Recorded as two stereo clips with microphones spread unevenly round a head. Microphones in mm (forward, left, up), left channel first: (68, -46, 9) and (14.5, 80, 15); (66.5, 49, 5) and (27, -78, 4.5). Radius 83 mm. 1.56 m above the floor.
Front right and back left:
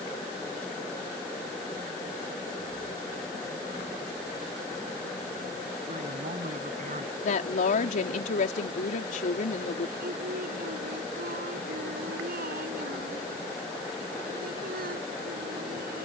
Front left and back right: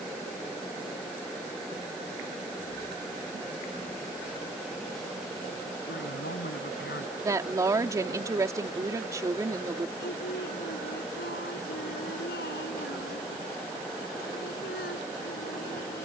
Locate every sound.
5.9 s a woman speaking: 85° left
7.2 s a woman speaking: 40° right
10.0 s singing: 105° left